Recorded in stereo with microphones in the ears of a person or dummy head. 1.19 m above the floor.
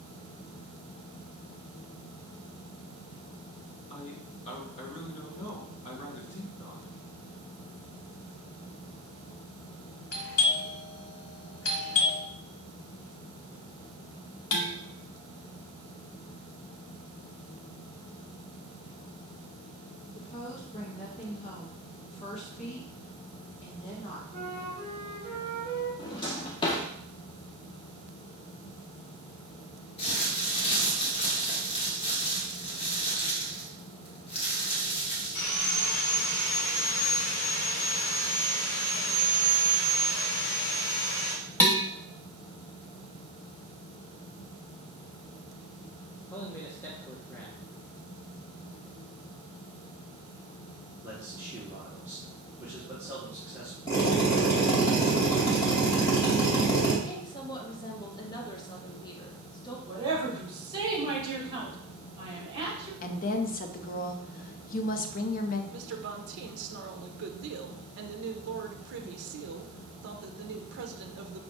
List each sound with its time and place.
3.9 s a man speaking: 30° left (ahead or behind), 1.6 m
10.1 s a doorbell: 70° left (ahead or behind), 1.3 m
14.5 s dishes clattering: 70° left (ahead or behind), 1.0 m
20.1 s a woman speaking: 35° left (ahead or behind), 1.8 m
24.3 s a flute: 30° right (ahead or behind), 2.5 m
26.0 s a drawer: 25° left (ahead or behind), 0.9 m
30.0 s crumpling: 30° left (ahead or behind), 1.5 m
35.4 s sawing: 60° left (ahead or behind), 1.3 m
41.6 s dishes clattering: 10° left (ahead or behind), 0.8 m
46.3 s a man speaking: 10° left (ahead or behind), 0.9 m
51.0 s a man speaking: 15° right (ahead or behind), 0.8 m
53.9 s a drill: 20° left (ahead or behind), 2.5 m
57.0 s a woman speaking: 20° left (ahead or behind), 1.0 m
59.9 s a woman speaking: 25° right (ahead or behind), 2 m
63.0 s a woman speaking: 40° left (ahead or behind), 0.6 m
65.7 s a woman speaking: 50° right (ahead or behind), 0.5 m